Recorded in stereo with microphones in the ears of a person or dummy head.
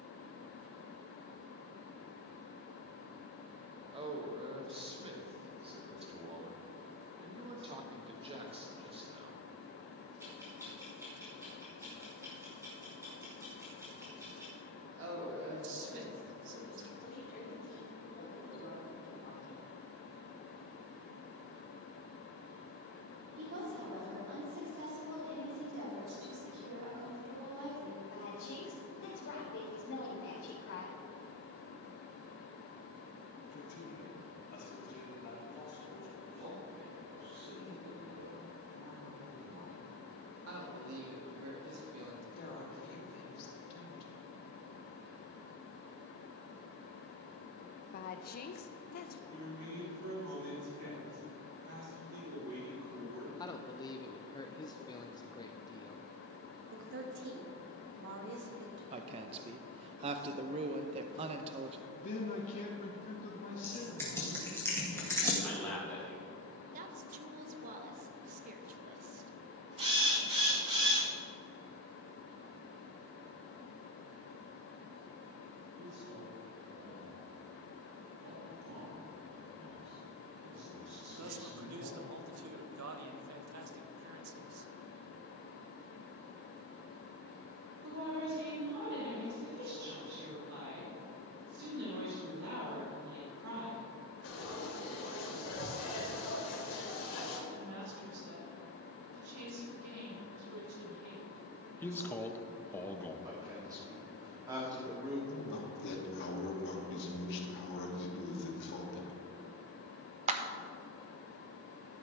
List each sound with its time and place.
3.9 s a man speaking: 20° right (ahead or behind), 1.4 m
10.2 s ticking: 5° right (ahead or behind), 2.5 m
15.0 s a man speaking: 75° right (ahead or behind), 3 m
17.0 s a woman speaking: 50° left (ahead or behind), 2.5 m
23.4 s a woman speaking: 50° right (ahead or behind), 3 m
28.1 s a woman speaking: 70° left (ahead or behind), 4 m
33.5 s a man speaking: 60° left (ahead or behind), 3 m
36.2 s a man speaking: 65° right (ahead or behind), 3.5 m
40.5 s a man speaking: 70° right (ahead or behind), 1.8 m
42.4 s a woman speaking: 50° left (ahead or behind), 3 m
47.9 s a woman speaking: 55° left (ahead or behind), 0.7 m
49.3 s a man speaking: 75° right (ahead or behind), 4 m
53.4 s a man speaking: 20° left (ahead or behind), 0.5 m
56.7 s a woman speaking: 50° right (ahead or behind), 1.7 m
58.9 s a woman speaking: 40° right (ahead or behind), 0.6 m
62.0 s a man speaking: 35° left (ahead or behind), 1.1 m
63.6 s typing on a keyboard: 20° left (ahead or behind), 1.8 m
65.4 s a man speaking: 15° left (ahead or behind), 3.5 m
66.7 s a woman speaking: 50° right (ahead or behind), 1.1 m
69.8 s a drill: 25° right (ahead or behind), 4 m
75.8 s a man speaking: 75° right (ahead or behind), 2.5 m
81.0 s a man speaking: 65° right (ahead or behind), 1.2 m
87.8 s a woman speaking: 75° right (ahead or behind), 3 m
94.2 s frying: 75° left (ahead or behind), 4.5 m
97.5 s a woman speaking: 85° right, 4 m
101.8 s a man speaking: 5° left (ahead or behind), 1.0 m
103.2 s a woman speaking: 10° right (ahead or behind), 2.5 m
105.3 s a man speaking: 55° left (ahead or behind), 2.5 m
110.3 s a clap: 25° right (ahead or behind), 0.5 m